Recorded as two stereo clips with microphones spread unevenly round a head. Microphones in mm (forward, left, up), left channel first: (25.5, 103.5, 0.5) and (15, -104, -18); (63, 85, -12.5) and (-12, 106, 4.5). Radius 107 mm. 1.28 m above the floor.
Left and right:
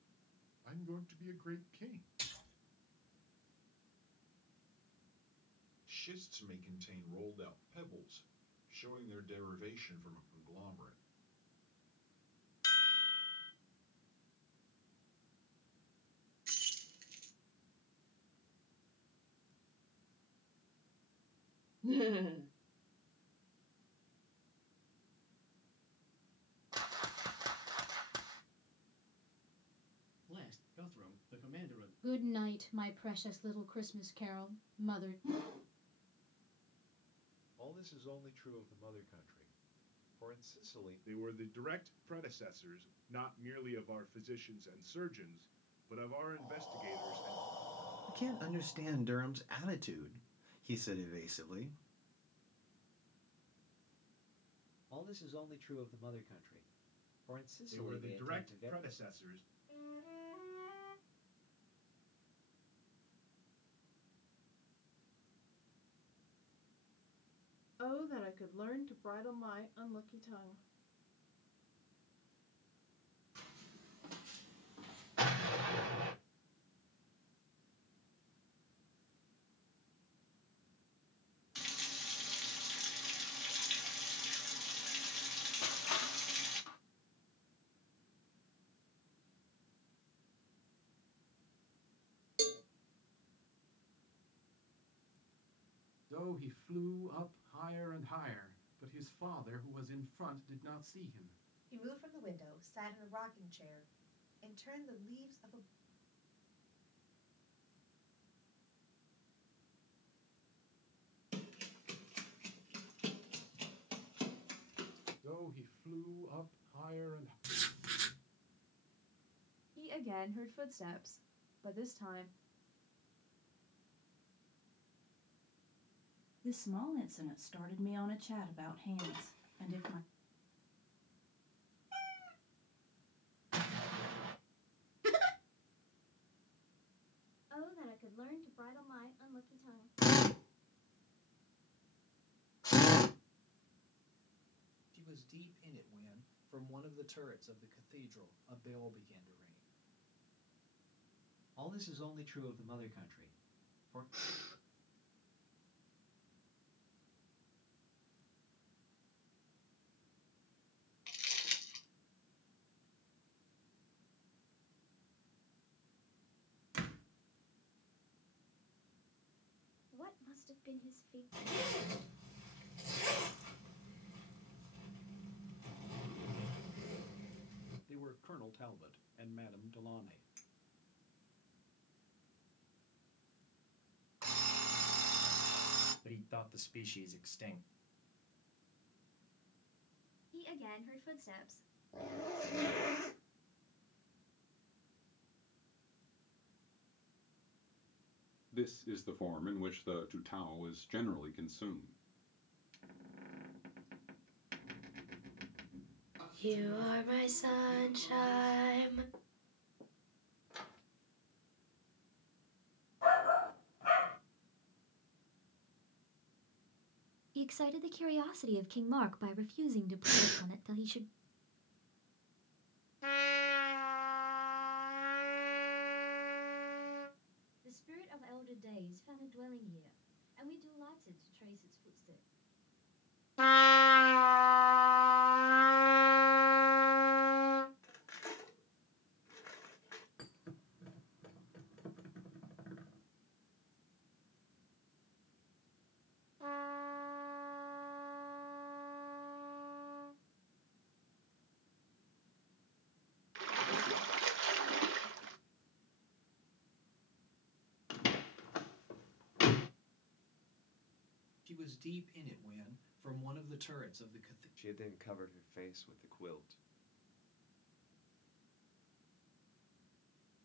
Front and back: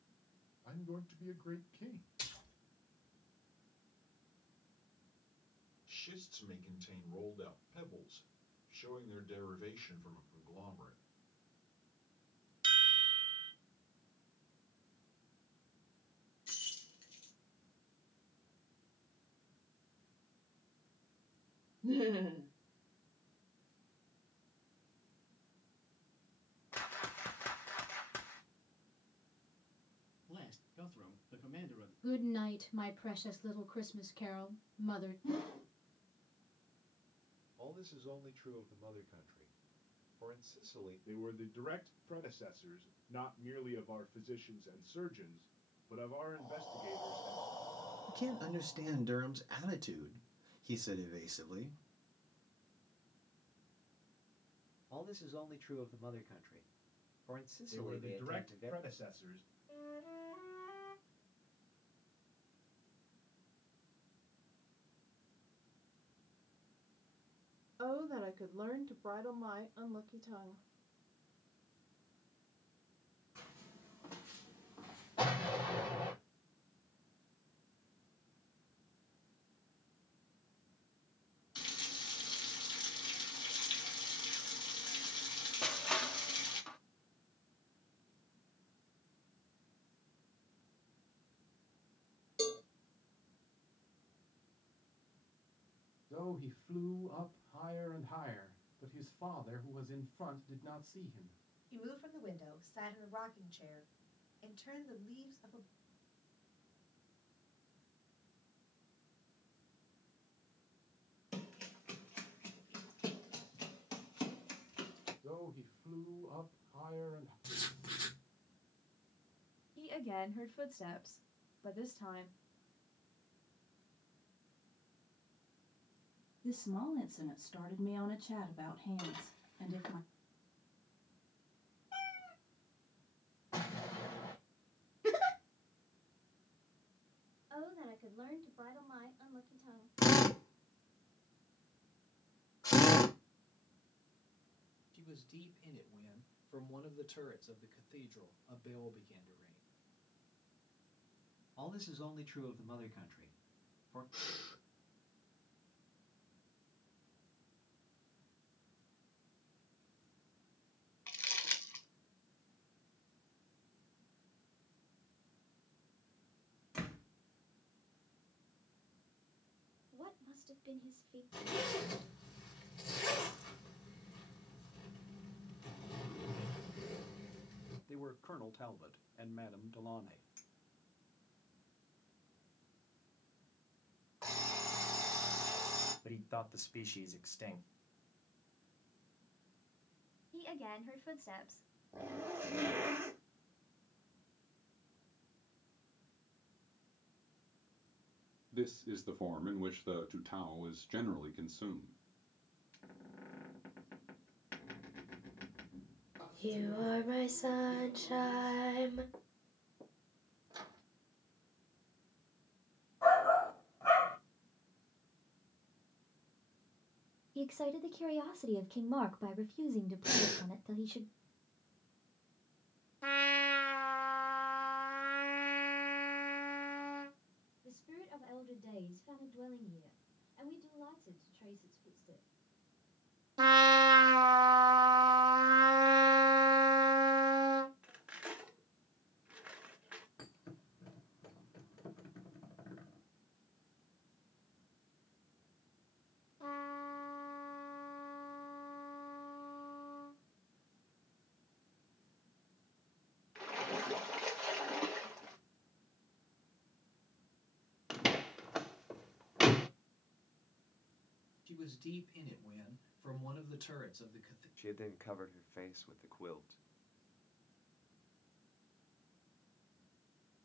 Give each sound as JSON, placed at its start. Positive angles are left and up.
{"t": 0.6, "sound": "a man speaking", "azimuth_deg": -50, "distance_m": 1.2}
{"t": 2.2, "sound": "a splash", "azimuth_deg": -30, "distance_m": 1.7}
{"t": 5.9, "sound": "a man speaking", "azimuth_deg": -25, "distance_m": 1.9}
{"t": 12.6, "sound": "a chime", "azimuth_deg": 160, "distance_m": 0.6}
{"t": 16.5, "sound": "keys jangling", "azimuth_deg": -45, "distance_m": 0.6}
{"t": 21.8, "sound": "laughter", "azimuth_deg": -165, "distance_m": 0.7}
{"t": 26.7, "sound": "a whoosh", "azimuth_deg": -40, "distance_m": 0.6}
{"t": 30.3, "sound": "a man speaking", "azimuth_deg": -25, "distance_m": 2.0}
{"t": 32.0, "sound": "a woman speaking", "azimuth_deg": -25, "distance_m": 1.1}
{"t": 35.2, "sound": "a whoosh", "azimuth_deg": -25, "distance_m": 2.0}
{"t": 37.6, "sound": "a man speaking", "azimuth_deg": 160, "distance_m": 1.0}
{"t": 41.1, "sound": "a man speaking", "azimuth_deg": -50, "distance_m": 0.8}
{"t": 46.4, "sound": "breathing", "azimuth_deg": 10, "distance_m": 0.8}
{"t": 48.1, "sound": "a man speaking", "azimuth_deg": -165, "distance_m": 0.6}
{"t": 54.9, "sound": "a man speaking", "azimuth_deg": 25, "distance_m": 0.8}
{"t": 57.7, "sound": "a man speaking", "azimuth_deg": -60, "distance_m": 1.5}
{"t": 59.7, "sound": "a flute", "azimuth_deg": 40, "distance_m": 1.5}
{"t": 67.8, "sound": "a woman speaking", "azimuth_deg": 135, "distance_m": 0.8}
{"t": 73.3, "sound": "footsteps", "azimuth_deg": -100, "distance_m": 1.8}
{"t": 75.2, "sound": "an explosion", "azimuth_deg": -65, "distance_m": 1.3}
{"t": 81.5, "sound": "a running tap", "azimuth_deg": -5, "distance_m": 1.4}
{"t": 85.6, "sound": "crushing", "azimuth_deg": 65, "distance_m": 0.6}
{"t": 92.4, "sound": "a cowbell", "azimuth_deg": -80, "distance_m": 0.6}
{"t": 96.1, "sound": "a man speaking", "azimuth_deg": -65, "distance_m": 1.2}
{"t": 101.7, "sound": "a woman speaking", "azimuth_deg": -20, "distance_m": 2.0}
{"t": 111.3, "sound": "running footsteps", "azimuth_deg": -125, "distance_m": 1.5}
{"t": 115.2, "sound": "a man speaking", "azimuth_deg": -150, "distance_m": 0.8}
{"t": 117.4, "sound": "writing", "azimuth_deg": -70, "distance_m": 0.8}
{"t": 119.8, "sound": "a woman speaking", "azimuth_deg": -20, "distance_m": 1.1}
{"t": 126.4, "sound": "a woman speaking", "azimuth_deg": -5, "distance_m": 1.8}
{"t": 129.0, "sound": "dishes clattering", "azimuth_deg": -25, "distance_m": 2.0}
{"t": 131.9, "sound": "a cat meowing", "azimuth_deg": -30, "distance_m": 2.0}
{"t": 133.5, "sound": "an explosion", "azimuth_deg": -75, "distance_m": 0.7}
{"t": 135.0, "sound": "a giggle", "azimuth_deg": -120, "distance_m": 0.8}
{"t": 137.5, "sound": "a woman speaking", "azimuth_deg": 150, "distance_m": 1.1}
{"t": 140.0, "sound": "a drill", "azimuth_deg": 25, "distance_m": 1.0}
{"t": 144.9, "sound": "a man speaking", "azimuth_deg": -20, "distance_m": 1.3}
{"t": 151.6, "sound": "a man speaking", "azimuth_deg": -25, "distance_m": 2.0}
{"t": 154.1, "sound": "breathing", "azimuth_deg": -15, "distance_m": 1.6}
{"t": 161.1, "sound": "crumpling", "azimuth_deg": 45, "distance_m": 1.9}
{"t": 166.7, "sound": "a door slam", "azimuth_deg": -110, "distance_m": 0.8}
{"t": 169.9, "sound": "a woman speaking", "azimuth_deg": 170, "distance_m": 1.0}
{"t": 171.3, "sound": "a zipper", "azimuth_deg": -20, "distance_m": 2.5}
{"t": 177.9, "sound": "a man speaking", "azimuth_deg": 40, "distance_m": 0.9}
{"t": 180.4, "sound": "a clink", "azimuth_deg": -5, "distance_m": 1.4}
{"t": 184.2, "sound": "an alarm clock", "azimuth_deg": -105, "distance_m": 1.8}
{"t": 186.0, "sound": "a man speaking", "azimuth_deg": 35, "distance_m": 1.0}
{"t": 190.3, "sound": "a woman speaking", "azimuth_deg": 50, "distance_m": 1.5}
{"t": 191.9, "sound": "a zipper", "azimuth_deg": 145, "distance_m": 0.9}
{"t": 198.5, "sound": "a man speaking", "azimuth_deg": 155, "distance_m": 0.6}
{"t": 202.7, "sound": "a squeak", "azimuth_deg": -85, "distance_m": 1.3}
{"t": 206.2, "sound": "singing", "azimuth_deg": -100, "distance_m": 1.3}
{"t": 209.1, "sound": "footsteps", "azimuth_deg": -65, "distance_m": 1.2}
{"t": 210.5, "sound": "a microwave", "azimuth_deg": 180, "distance_m": 0.8}
{"t": 213.0, "sound": "a shout", "azimuth_deg": 35, "distance_m": 1.7}
{"t": 217.3, "sound": "a woman speaking", "azimuth_deg": -100, "distance_m": 0.6}
{"t": 220.0, "sound": "breathing", "azimuth_deg": -65, "distance_m": 0.8}
{"t": 223.0, "sound": "a trumpet", "azimuth_deg": 60, "distance_m": 0.8}
{"t": 227.6, "sound": "a woman speaking", "azimuth_deg": -50, "distance_m": 1.5}
{"t": 233.4, "sound": "a trumpet", "azimuth_deg": 150, "distance_m": 0.7}
{"t": 237.8, "sound": "cutlery clinking", "azimuth_deg": 140, "distance_m": 0.6}
{"t": 240.2, "sound": "a thud", "azimuth_deg": 5, "distance_m": 1.9}
{"t": 246.4, "sound": "a trumpet", "azimuth_deg": -25, "distance_m": 1.7}
{"t": 253.3, "sound": "a splash", "azimuth_deg": -110, "distance_m": 0.5}
{"t": 257.9, "sound": "a door slam", "azimuth_deg": 85, "distance_m": 0.7}
{"t": 261.5, "sound": "a man speaking", "azimuth_deg": -35, "distance_m": 1.9}
{"t": 264.6, "sound": "a man speaking", "azimuth_deg": 40, "distance_m": 0.8}